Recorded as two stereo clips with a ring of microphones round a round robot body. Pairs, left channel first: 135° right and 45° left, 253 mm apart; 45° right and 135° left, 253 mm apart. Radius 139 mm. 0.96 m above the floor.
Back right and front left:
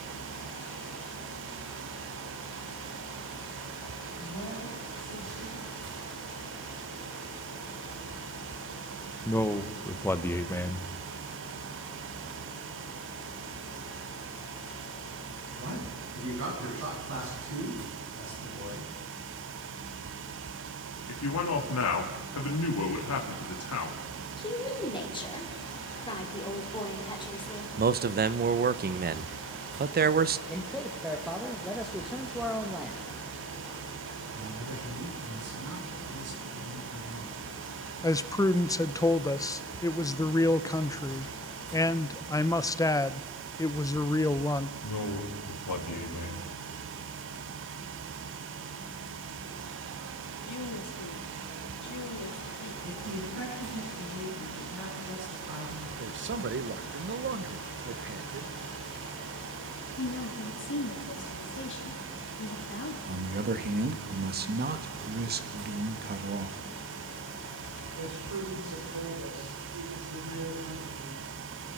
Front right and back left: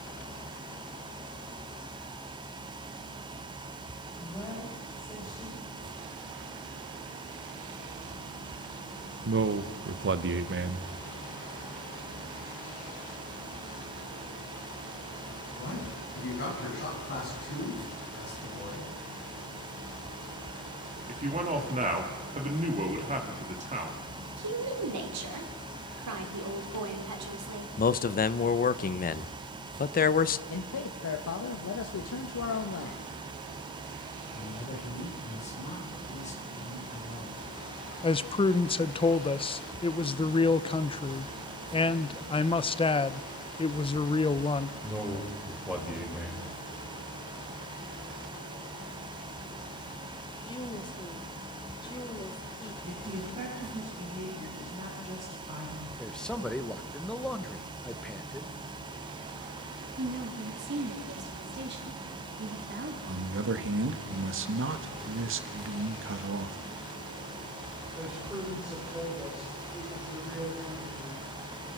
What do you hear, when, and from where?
4.2 s a woman speaking: 35° left, 5 m
9.2 s a man speaking: 145° left, 1.1 m
15.6 s a man speaking: 5° left, 7.5 m
21.1 s a man speaking: 160° right, 2 m
24.4 s a woman speaking: 155° left, 3.5 m
27.8 s a man speaking: straight ahead, 0.7 m
30.5 s a man speaking: 45° right, 1.6 m
34.3 s a man speaking: 20° left, 4.5 m
38.0 s a man speaking: 75° right, 0.7 m
44.8 s a man speaking: 140° right, 4 m
50.5 s a woman speaking: 120° right, 1.8 m
52.8 s a woman speaking: 65° left, 9.5 m
56.0 s a man speaking: 40° left, 1.2 m
60.0 s a woman speaking: 175° right, 2.5 m
63.1 s a man speaking: 95° left, 1.4 m
68.0 s a man speaking: 50° left, 4 m